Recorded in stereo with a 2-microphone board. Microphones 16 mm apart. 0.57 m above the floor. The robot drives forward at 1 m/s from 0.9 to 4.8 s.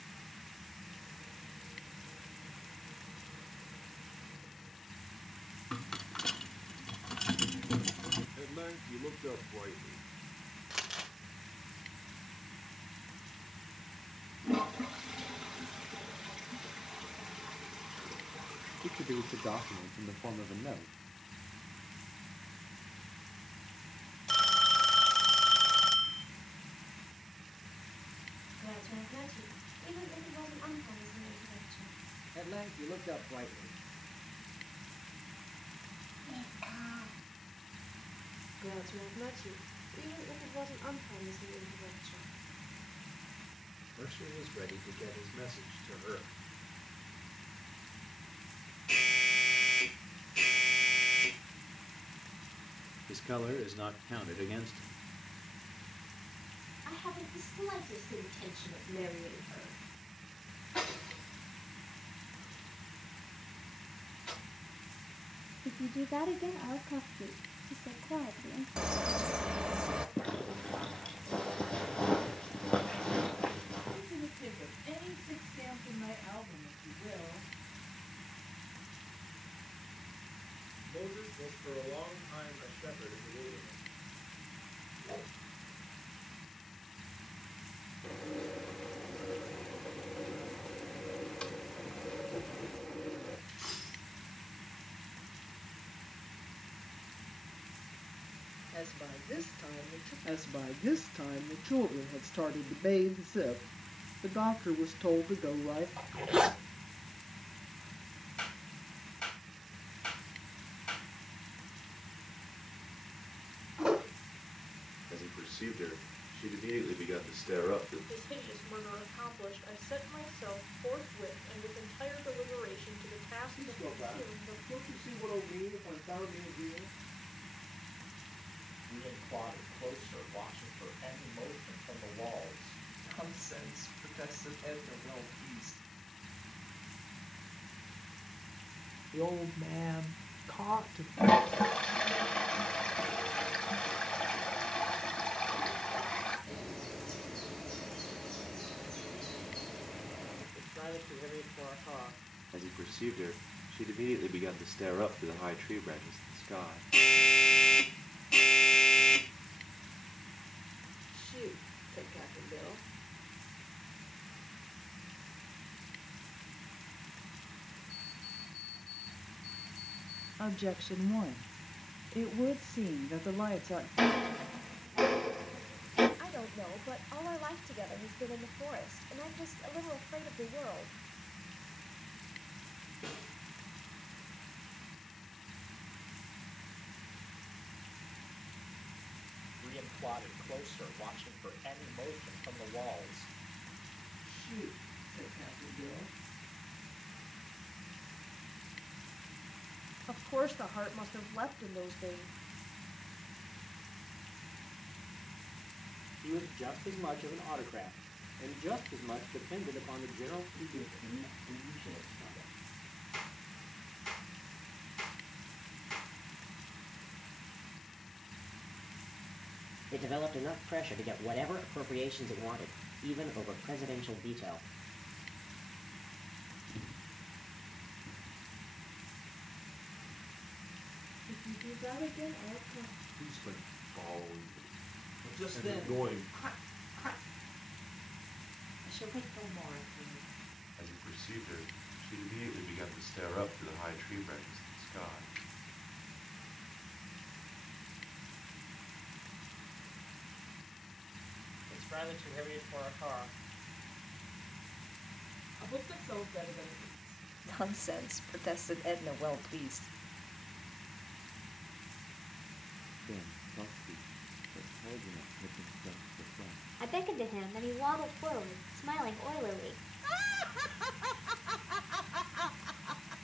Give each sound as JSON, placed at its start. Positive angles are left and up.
{"t": 5.7, "sound": "a rattle", "side_deg": 25, "distance_m": 0.5}
{"t": 8.4, "sound": "a man speaking", "side_deg": -25, "distance_m": 0.8}
{"t": 10.7, "sound": "crumpling", "side_deg": -25, "distance_m": 1.7}
{"t": 14.4, "sound": "a toilet flushing", "side_deg": -40, "distance_m": 4.0}
{"t": 18.8, "sound": "a man speaking", "side_deg": -35, "distance_m": 0.7}
{"t": 24.3, "sound": "a phone ringing", "side_deg": 20, "distance_m": 0.6}
{"t": 28.6, "sound": "a woman speaking", "side_deg": 60, "distance_m": 4.5}
{"t": 32.4, "sound": "a man speaking", "side_deg": -5, "distance_m": 1.0}
{"t": 36.2, "sound": "a child speaking", "side_deg": -10, "distance_m": 3.0}
{"t": 38.6, "sound": "a woman speaking", "side_deg": 10, "distance_m": 2.0}
{"t": 44.0, "sound": "a man speaking", "side_deg": -25, "distance_m": 4.5}
{"t": 48.9, "sound": "an alarm", "side_deg": 30, "distance_m": 3.0}
{"t": 53.1, "sound": "a man speaking", "side_deg": -20, "distance_m": 0.9}
{"t": 56.9, "sound": "a woman speaking", "side_deg": 25, "distance_m": 4.5}
{"t": 60.7, "sound": "breaking glass", "side_deg": 40, "distance_m": 7.5}
{"t": 65.7, "sound": "a woman speaking", "side_deg": 30, "distance_m": 0.8}
{"t": 68.8, "sound": "a bird", "side_deg": -80, "distance_m": 1.0}
{"t": 70.2, "sound": "a zipper", "side_deg": 80, "distance_m": 3.5}
{"t": 73.9, "sound": "a woman speaking", "side_deg": 60, "distance_m": 7.5}
{"t": 80.9, "sound": "a man speaking", "side_deg": 65, "distance_m": 8.5}
{"t": 85.0, "sound": "a whoosh", "side_deg": 70, "distance_m": 5.0}
{"t": 88.0, "sound": "dishes clattering", "side_deg": 70, "distance_m": 1.1}
{"t": 93.5, "sound": "a dropped coin", "side_deg": 5, "distance_m": 2.5}
{"t": 98.7, "sound": "a woman speaking", "side_deg": 65, "distance_m": 1.4}
{"t": 100.2, "sound": "a woman speaking", "side_deg": -25, "distance_m": 0.7}
{"t": 106.0, "sound": "a zipper", "side_deg": -55, "distance_m": 1.1}
{"t": 108.4, "sound": "a clap", "side_deg": 65, "distance_m": 3.0}
{"t": 113.8, "sound": "a whoosh", "side_deg": -65, "distance_m": 1.5}
{"t": 115.1, "sound": "a man speaking", "side_deg": 45, "distance_m": 8.5}
{"t": 118.1, "sound": "a woman speaking", "side_deg": 55, "distance_m": 2.0}
{"t": 123.6, "sound": "a man speaking", "side_deg": 70, "distance_m": 8.0}
{"t": 128.9, "sound": "a man speaking", "side_deg": 35, "distance_m": 2.5}
{"t": 133.0, "sound": "a woman speaking", "side_deg": -30, "distance_m": 4.0}
{"t": 139.1, "sound": "a woman speaking", "side_deg": -35, "distance_m": 1.4}
{"t": 141.2, "sound": "a toilet flushing", "side_deg": 75, "distance_m": 1.7}
{"t": 146.5, "sound": "a bird", "side_deg": 40, "distance_m": 4.0}
{"t": 150.5, "sound": "a man speaking", "side_deg": 50, "distance_m": 1.6}
{"t": 152.5, "sound": "a man speaking", "side_deg": -55, "distance_m": 1.0}
{"t": 156.9, "sound": "an alarm", "side_deg": 40, "distance_m": 0.6}
{"t": 161.1, "sound": "a woman speaking", "side_deg": 55, "distance_m": 1.8}
{"t": 167.9, "sound": "an alarm clock", "side_deg": 70, "distance_m": 6.0}
{"t": 170.4, "sound": "a woman speaking", "side_deg": 15, "distance_m": 0.7}
{"t": 174.0, "sound": "ticking", "side_deg": 5, "distance_m": 1.1}
{"t": 176.2, "sound": "a woman speaking", "side_deg": 20, "distance_m": 0.8}
{"t": 183.0, "sound": "a snare drum", "side_deg": 20, "distance_m": 6.5}
{"t": 189.6, "sound": "a man speaking", "side_deg": -15, "distance_m": 1.8}
{"t": 194.2, "sound": "a woman speaking", "side_deg": 55, "distance_m": 8.5}
{"t": 200.1, "sound": "a woman speaking", "side_deg": 0, "distance_m": 0.9}
{"t": 206.2, "sound": "a man speaking", "side_deg": -50, "distance_m": 1.3}
{"t": 210.5, "sound": "a man speaking", "side_deg": 40, "distance_m": 8.0}
{"t": 213.1, "sound": "a clap", "side_deg": 25, "distance_m": 4.5}
{"t": 219.9, "sound": "a man speaking", "side_deg": -25, "distance_m": 1.0}
{"t": 226.7, "sound": "breathing", "side_deg": -10, "distance_m": 0.9}
{"t": 231.3, "sound": "a woman speaking", "side_deg": 70, "distance_m": 6.5}
{"t": 233.2, "sound": "a man speaking", "side_deg": -15, "distance_m": 1.7}
{"t": 235.2, "sound": "a man speaking", "side_deg": 25, "distance_m": 5.0}
{"t": 238.8, "sound": "a woman speaking", "side_deg": 10, "distance_m": 5.0}
{"t": 240.8, "sound": "a man speaking", "side_deg": 55, "distance_m": 2.5}
{"t": 245.3, "sound": "a finger snap", "side_deg": 25, "distance_m": 7.5}
{"t": 251.7, "sound": "a man speaking", "side_deg": -60, "distance_m": 2.0}
{"t": 255.6, "sound": "a woman speaking", "side_deg": 75, "distance_m": 5.5}
{"t": 257.4, "sound": "a woman speaking", "side_deg": 5, "distance_m": 0.8}
{"t": 263.1, "sound": "a man speaking", "side_deg": 0, "distance_m": 0.7}
{"t": 266.8, "sound": "a woman speaking", "side_deg": 0, "distance_m": 1.4}
{"t": 270.0, "sound": "laughter", "side_deg": -25, "distance_m": 0.9}